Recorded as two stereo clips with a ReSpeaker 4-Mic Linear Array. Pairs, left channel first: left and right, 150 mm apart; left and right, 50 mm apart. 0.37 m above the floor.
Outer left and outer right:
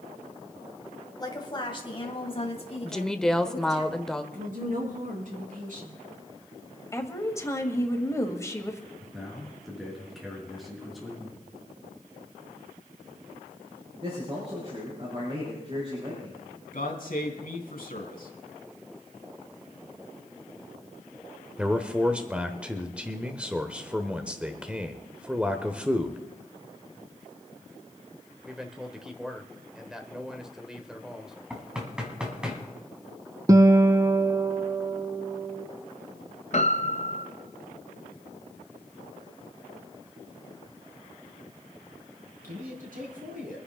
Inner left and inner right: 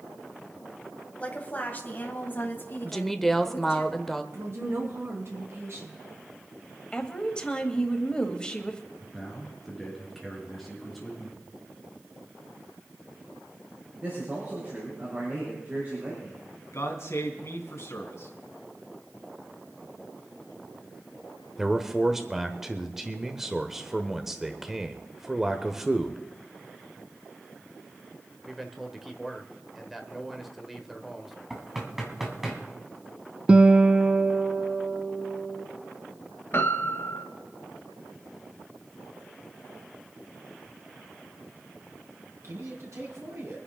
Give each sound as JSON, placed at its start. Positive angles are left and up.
{"t": 1.2, "sound": "a woman speaking", "side_deg": 25, "distance_m": 2.5}
{"t": 2.8, "sound": "a woman speaking", "side_deg": 5, "distance_m": 0.9}
{"t": 4.3, "sound": "a woman speaking", "side_deg": -60, "distance_m": 4.5}
{"t": 6.9, "sound": "a woman speaking", "side_deg": 20, "distance_m": 1.8}
{"t": 9.0, "sound": "a man speaking", "side_deg": 0, "distance_m": 5.0}
{"t": 14.0, "sound": "a man speaking", "side_deg": -40, "distance_m": 4.5}
{"t": 16.7, "sound": "a man speaking", "side_deg": 70, "distance_m": 3.5}
{"t": 21.6, "sound": "a man speaking", "side_deg": -5, "distance_m": 0.9}
{"t": 28.4, "sound": "a man speaking", "side_deg": -5, "distance_m": 1.3}
{"t": 31.5, "sound": "knocking", "side_deg": -5, "distance_m": 2.5}
{"t": 33.5, "sound": "a guitar", "side_deg": -20, "distance_m": 0.7}
{"t": 36.5, "sound": "a piano", "side_deg": 50, "distance_m": 1.4}
{"t": 42.4, "sound": "a man speaking", "side_deg": -70, "distance_m": 4.5}